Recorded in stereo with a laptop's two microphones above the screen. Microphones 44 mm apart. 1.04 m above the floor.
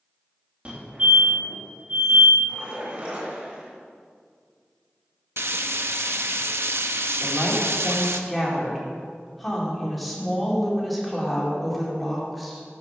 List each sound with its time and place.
0.7 s a fire alarm: 30° right (ahead or behind), 3.5 m
2.5 s a splash: 35° right (ahead or behind), 3 m
5.4 s frying: 65° right (ahead or behind), 0.6 m
7.2 s a woman speaking: centre (ahead or behind), 2.5 m